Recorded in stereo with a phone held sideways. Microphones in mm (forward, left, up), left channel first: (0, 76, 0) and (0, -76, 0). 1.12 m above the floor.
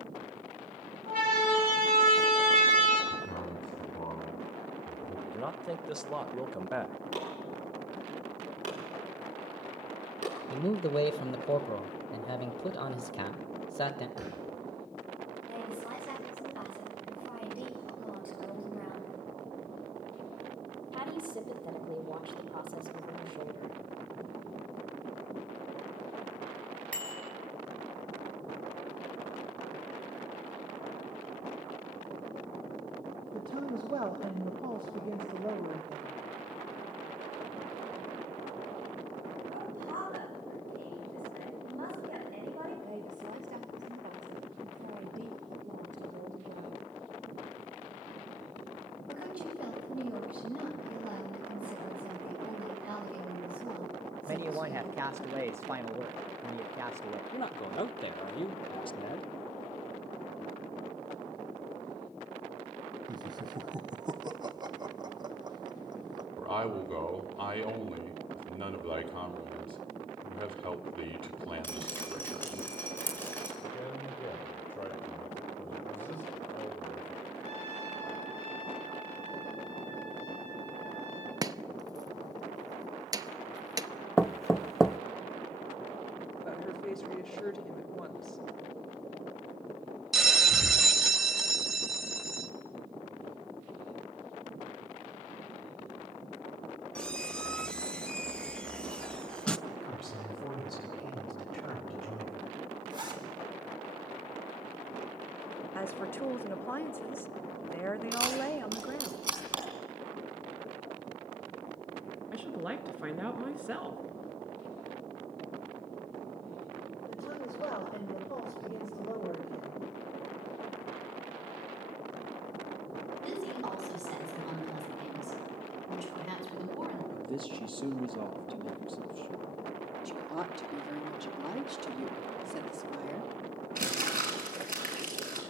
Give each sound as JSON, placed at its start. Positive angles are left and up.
{"t": 1.1, "sound": "a siren", "side_deg": -75, "distance_m": 9.5}
{"t": 3.1, "sound": "a man speaking", "side_deg": 35, "distance_m": 3.0}
{"t": 5.3, "sound": "a man speaking", "side_deg": -5, "distance_m": 0.9}
{"t": 7.1, "sound": "chopping", "side_deg": -50, "distance_m": 10.0}
{"t": 10.5, "sound": "a man speaking", "side_deg": 30, "distance_m": 0.6}
{"t": 14.2, "sound": "a thud", "side_deg": -25, "distance_m": 7.0}
{"t": 15.5, "sound": "a woman speaking", "side_deg": -10, "distance_m": 6.5}
{"t": 20.9, "sound": "a woman speaking", "side_deg": -35, "distance_m": 3.5}
{"t": 26.9, "sound": "a bicycle bell", "side_deg": 10, "distance_m": 5.5}
{"t": 33.3, "sound": "a woman speaking", "side_deg": -35, "distance_m": 2.0}
{"t": 39.5, "sound": "a woman speaking", "side_deg": -70, "distance_m": 9.0}
{"t": 42.8, "sound": "a woman speaking", "side_deg": -55, "distance_m": 1.7}
{"t": 49.1, "sound": "a woman speaking", "side_deg": -10, "distance_m": 5.5}
{"t": 54.3, "sound": "a man speaking", "side_deg": -20, "distance_m": 0.5}
{"t": 57.3, "sound": "a man speaking", "side_deg": 35, "distance_m": 0.8}
{"t": 63.1, "sound": "laughter", "side_deg": -30, "distance_m": 1.0}
{"t": 66.4, "sound": "a man speaking", "side_deg": -35, "distance_m": 2.5}
{"t": 71.6, "sound": "dripping", "side_deg": 15, "distance_m": 4.5}
{"t": 73.6, "sound": "a man speaking", "side_deg": 15, "distance_m": 4.5}
{"t": 77.4, "sound": "a trumpet", "side_deg": -50, "distance_m": 6.5}
{"t": 81.4, "sound": "chopping", "side_deg": -25, "distance_m": 0.7}
{"t": 84.2, "sound": "knocking", "side_deg": 0, "distance_m": 0.6}
{"t": 86.4, "sound": "a woman speaking", "side_deg": 5, "distance_m": 2.0}
{"t": 90.1, "sound": "a bell", "side_deg": 0, "distance_m": 1.7}
{"t": 97.0, "sound": "a squeak", "side_deg": 5, "distance_m": 0.6}
{"t": 99.7, "sound": "a man speaking", "side_deg": 0, "distance_m": 6.0}
{"t": 102.9, "sound": "a zipper", "side_deg": -30, "distance_m": 4.0}
{"t": 105.8, "sound": "a woman speaking", "side_deg": 15, "distance_m": 1.0}
{"t": 108.1, "sound": "a camera shutter", "side_deg": -30, "distance_m": 4.5}
{"t": 112.3, "sound": "a woman speaking", "side_deg": -10, "distance_m": 2.0}
{"t": 117.1, "sound": "a woman speaking", "side_deg": 20, "distance_m": 6.0}
{"t": 123.1, "sound": "a woman speaking", "side_deg": -50, "distance_m": 7.5}
{"t": 127.1, "sound": "a man speaking", "side_deg": -35, "distance_m": 1.8}
{"t": 130.1, "sound": "a woman speaking", "side_deg": -5, "distance_m": 2.0}
{"t": 133.8, "sound": "crumpling", "side_deg": -75, "distance_m": 6.0}